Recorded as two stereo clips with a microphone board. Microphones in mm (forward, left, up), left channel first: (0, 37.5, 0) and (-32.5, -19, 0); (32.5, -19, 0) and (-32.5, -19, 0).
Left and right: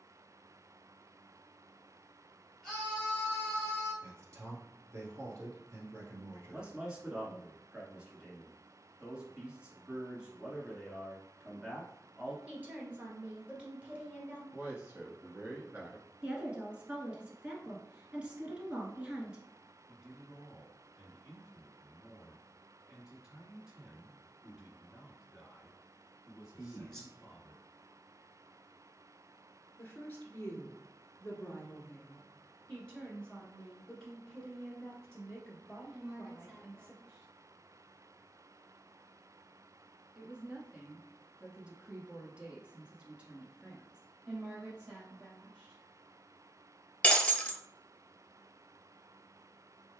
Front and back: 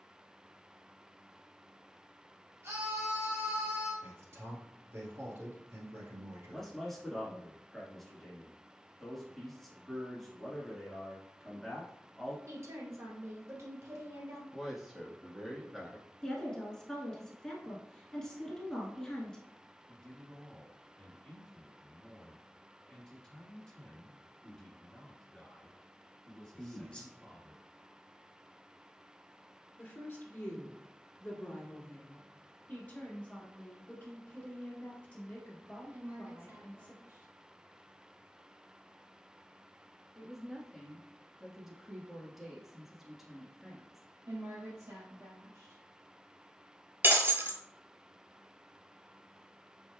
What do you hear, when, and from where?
2.6 s a scream: 155° left, 1.6 m; by 3.9 s 150° right, 2 m
4.0 s a man speaking: 145° right, 1.9 m
6.5 s a man speaking: 75° right, 1.6 m
12.5 s a woman speaking: straight behind, 1.7 m
14.5 s a man speaking: 100° right, 1.1 m
16.2 s a woman speaking: 65° right, 1.3 m
19.9 s a man speaking: 55° right, 1.8 m
26.6 s a man speaking: 5° right, 1.6 m
29.8 s a woman speaking: 20° left, 1.3 m
32.7 s a woman speaking: 10° right, 1.6 m
35.9 s a woman speaking: 175° left, 2 m
40.1 s a woman speaking: 95° right, 1.2 m
44.3 s a woman speaking: straight behind, 1.9 m
47.0 s breaking glass: 130° left, 0.5 m